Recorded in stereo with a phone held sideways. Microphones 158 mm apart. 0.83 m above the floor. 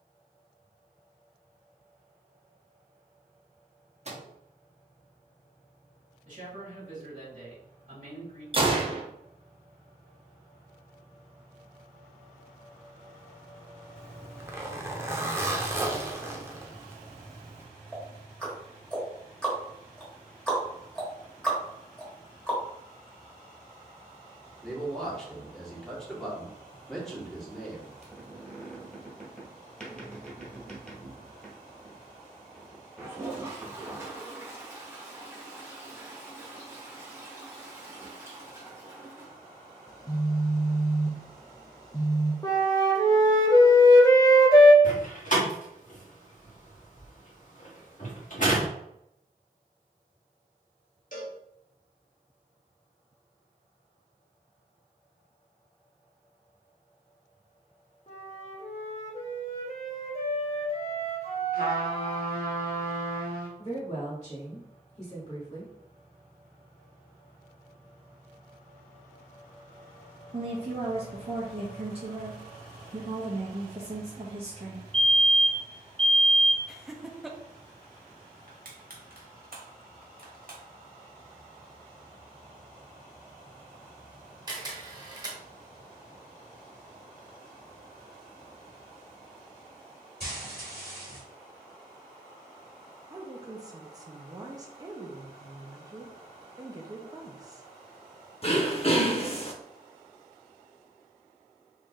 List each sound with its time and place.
4.0 s a microwave: 45° right (ahead or behind), 0.7 m
6.2 s a man speaking: 55° right (ahead or behind), 1.9 m
8.5 s a gunshot: 35° right (ahead or behind), 0.6 m
14.0 s a zipper: 15° right (ahead or behind), 0.6 m
17.9 s ticking: 5° left (ahead or behind), 1.5 m
24.6 s a man speaking: centre (ahead or behind), 1.6 m
28.0 s a squeak: 5° left (ahead or behind), 1.5 m
33.0 s a toilet flushing: 15° right (ahead or behind), 1.1 m
39.9 s a phone buzzing: 25° left (ahead or behind), 0.5 m
42.4 s a flute: 25° left (ahead or behind), 0.6 m
44.8 s a door slam: 55° left (ahead or behind), 1.4 m
51.1 s a cowbell: 60° left (ahead or behind), 0.9 m
58.1 s a flute: 45° left (ahead or behind), 0.9 m
61.5 s a trumpet: 65° left (ahead or behind), 1.8 m
63.6 s a woman speaking: 45° left (ahead or behind), 1.8 m
70.3 s a woman speaking: 40° right (ahead or behind), 0.7 m
74.9 s a fire alarm: 40° right (ahead or behind), 2 m
76.7 s laughter: centre (ahead or behind), 0.6 m
78.5 s crushing: 70° right (ahead or behind), 1.1 m
84.5 s a camera shutter: 25° right (ahead or behind), 1.1 m
90.2 s frying: 80° left, 2 m
93.1 s a woman speaking: 25° right (ahead or behind), 0.7 m
98.4 s throat clearing: 40° left (ahead or behind), 0.6 m